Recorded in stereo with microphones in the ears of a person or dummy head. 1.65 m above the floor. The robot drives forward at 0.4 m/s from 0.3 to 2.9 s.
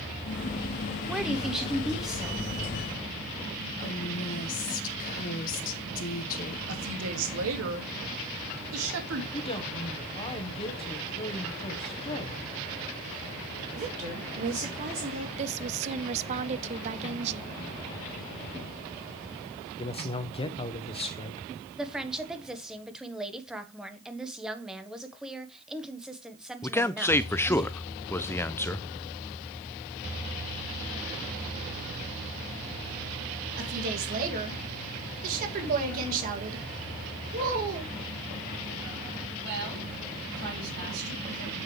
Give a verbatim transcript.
Where do you think she can be, sir? A Mist Coast D J. A few days later, the shepherd who don't know and get to William Coast Road. Victor, it was surprisingly. This was soon responded to by Genji. We must now get out of this strait. The friendship existing between Lady Throckmorton and this young man was a queer, inconsistent sentiment. We can't enough. say for sure, was the answer. A few days later, the shepherd boy again shouted, "Whoa!" Well, cried his master.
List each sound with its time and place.
1.1 s a woman speaking: 5° right (ahead or behind), 1.4 m
3.8 s a woman speaking: 45° left (ahead or behind), 1.4 m
6.7 s a woman speaking: 80° right, 2.5 m
9.3 s a woman speaking: 30° left (ahead or behind), 1.3 m
13.8 s a woman speaking: 40° right (ahead or behind), 2 m
15.4 s a woman speaking: 40° right (ahead or behind), 0.7 m
19.8 s a man speaking: 30° left (ahead or behind), 1.3 m
21.8 s a woman speaking: 5° right (ahead or behind), 1.4 m
26.6 s a man speaking: 10° left (ahead or behind), 0.6 m
33.6 s a woman speaking: 45° right (ahead or behind), 2.5 m
39.4 s a woman speaking: 75° right (ahead or behind), 5.5 m